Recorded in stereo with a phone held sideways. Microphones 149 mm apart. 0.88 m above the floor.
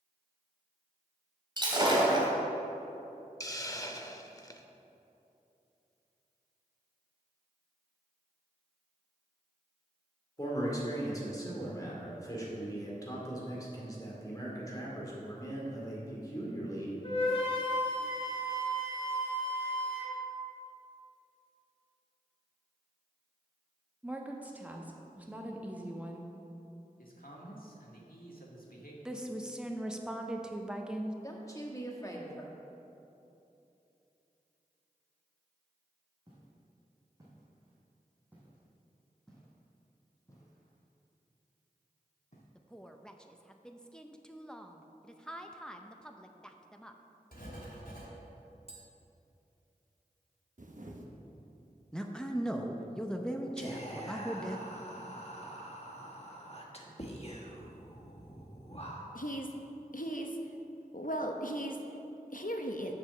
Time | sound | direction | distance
1.6 | breaking glass | 30° right (ahead or behind) | 2 m
3.4 | a hiss | 25° left (ahead or behind) | 0.6 m
10.4 | a man speaking | 25° left (ahead or behind) | 2.5 m
17.0 | a flute | 35° left (ahead or behind) | 1.6 m
24.0 | a woman speaking | 10° right (ahead or behind) | 0.9 m
27.0 | a man speaking | 75° left (ahead or behind) | 1.7 m
29.1 | a woman speaking | 5° right (ahead or behind) | 0.7 m
31.2 | a woman speaking | 20° left (ahead or behind) | 1.4 m
36.3 | footsteps | 30° right (ahead or behind) | 3 m
42.5 | a woman speaking | 5° left (ahead or behind) | 0.5 m
47.3 | writing | 85° left | 2.5 m
48.7 | tapping | 45° right (ahead or behind) | 1.3 m
50.6 | a camera shutter | 60° right (ahead or behind) | 1.0 m
51.9 | a man speaking | 5° left (ahead or behind) | 0.6 m
53.6 | whispering | 45° left (ahead or behind) | 1.5 m
59.1 | a woman speaking | 65° left (ahead or behind) | 0.8 m